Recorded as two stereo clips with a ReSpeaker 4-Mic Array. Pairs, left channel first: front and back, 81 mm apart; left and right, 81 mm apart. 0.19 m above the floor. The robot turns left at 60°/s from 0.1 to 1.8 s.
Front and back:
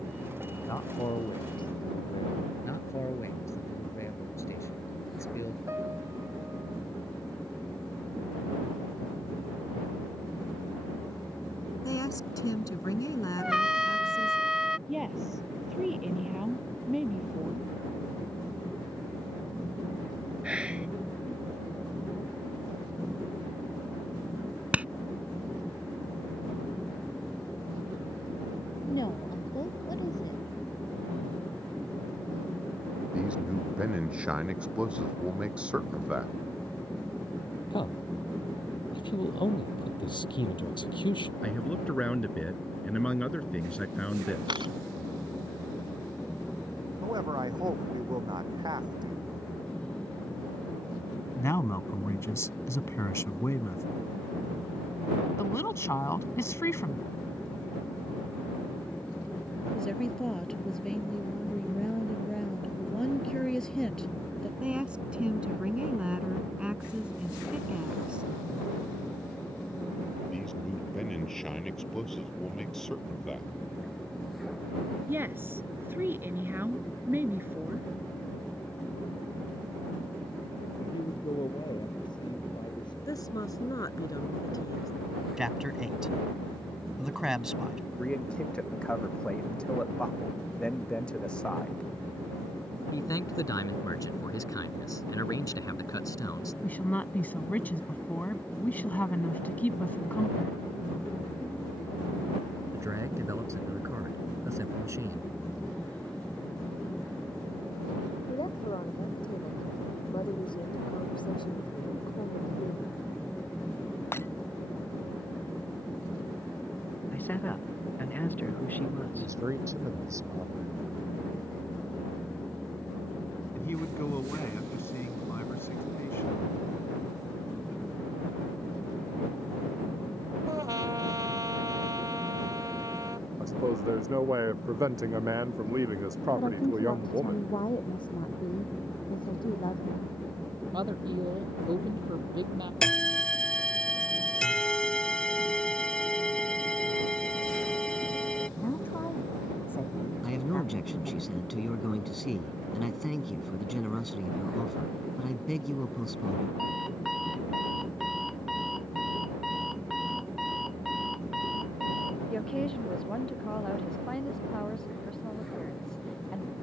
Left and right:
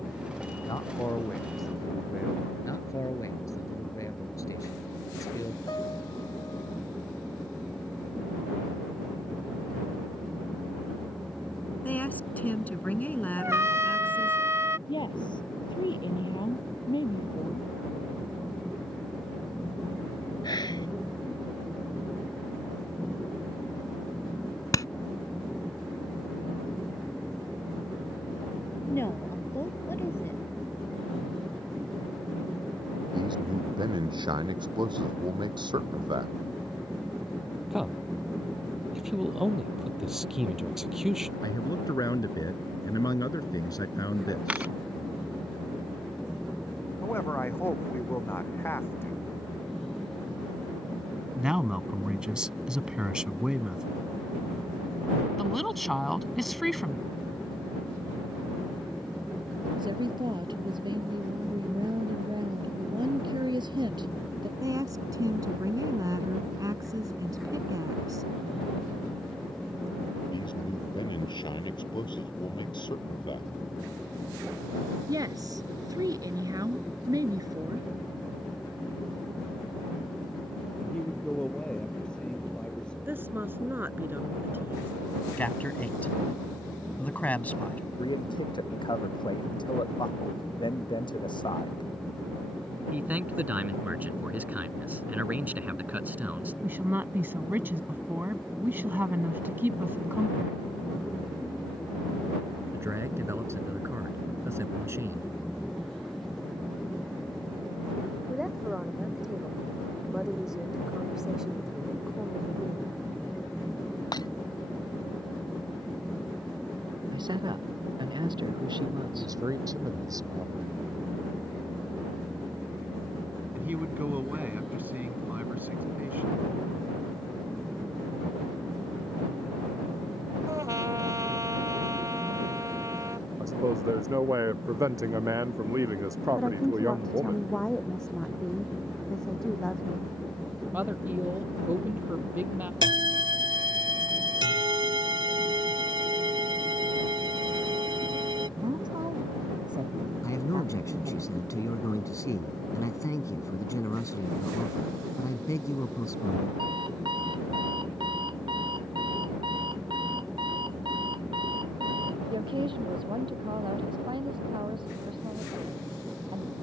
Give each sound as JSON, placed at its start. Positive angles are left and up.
{"t": 0.7, "sound": "a man speaking", "azimuth_deg": 60}
{"t": 2.6, "sound": "a man speaking", "azimuth_deg": 50}
{"t": 5.7, "sound": "a piano", "azimuth_deg": 125}
{"t": 11.8, "sound": "a woman speaking", "azimuth_deg": 25}
{"t": 13.4, "sound": "a trumpet", "azimuth_deg": -105}
{"t": 14.9, "sound": "a woman speaking", "azimuth_deg": 95}
{"t": 20.4, "sound": "whispering", "azimuth_deg": 105}
{"t": 24.7, "sound": "a clap", "azimuth_deg": 110}
{"t": 28.8, "sound": "a woman speaking", "azimuth_deg": 35}
{"t": 33.1, "sound": "a man speaking", "azimuth_deg": -105}
{"t": 37.7, "sound": "a man speaking", "azimuth_deg": -5}
{"t": 41.4, "sound": "a man speaking", "azimuth_deg": 75}
{"t": 44.5, "sound": "a camera shutter", "azimuth_deg": -160}
{"t": 47.0, "sound": "a man speaking", "azimuth_deg": 150}
{"t": 51.4, "sound": "a man speaking", "azimuth_deg": -15}
{"t": 55.4, "sound": "a woman speaking", "azimuth_deg": 5}
{"t": 59.8, "sound": "a woman speaking", "azimuth_deg": -80}
{"t": 64.6, "sound": "a woman speaking", "azimuth_deg": -105}
{"t": 70.3, "sound": "a man speaking", "azimuth_deg": 85}
{"t": 75.1, "sound": "a woman speaking", "azimuth_deg": -120}
{"t": 80.8, "sound": "a man speaking", "azimuth_deg": 15}
{"t": 83.1, "sound": "a woman speaking", "azimuth_deg": -30}
{"t": 85.4, "sound": "a man speaking", "azimuth_deg": 110}
{"t": 88.0, "sound": "a man speaking", "azimuth_deg": 75}
{"t": 92.9, "sound": "a man speaking", "azimuth_deg": -25}
{"t": 96.6, "sound": "a woman speaking", "azimuth_deg": -50}
{"t": 102.7, "sound": "a man speaking", "azimuth_deg": -135}
{"t": 108.3, "sound": "a woman speaking", "azimuth_deg": -5}
{"t": 114.1, "sound": "breaking glass", "azimuth_deg": 60}
{"t": 117.1, "sound": "a man speaking", "azimuth_deg": -70}
{"t": 119.1, "sound": "a man speaking", "azimuth_deg": -130}
{"t": 123.5, "sound": "a man speaking", "azimuth_deg": -35}
{"t": 130.5, "sound": "a trumpet", "azimuth_deg": -135}
{"t": 133.4, "sound": "a man speaking", "azimuth_deg": -135}
{"t": 136.4, "sound": "a woman speaking", "azimuth_deg": 10}
{"t": 140.7, "sound": "a woman speaking", "azimuth_deg": -155}
{"t": 142.8, "sound": "a bell", "azimuth_deg": -80}
{"t": 148.6, "sound": "a woman speaking", "azimuth_deg": -65}
{"t": 150.2, "sound": "a man speaking", "azimuth_deg": 85}
{"t": 156.6, "sound": "an alarm clock", "azimuth_deg": -90}
{"t": 162.3, "sound": "a woman speaking", "azimuth_deg": -85}